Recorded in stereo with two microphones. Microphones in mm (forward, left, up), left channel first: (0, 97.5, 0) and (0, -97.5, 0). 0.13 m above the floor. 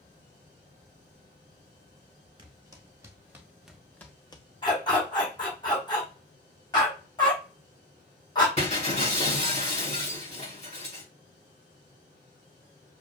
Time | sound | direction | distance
2.4 | footsteps | 25° right (ahead or behind) | 1.4 m
4.6 | a dog barking | 20° left (ahead or behind) | 2.5 m
8.6 | breaking glass | 35° left (ahead or behind) | 3.5 m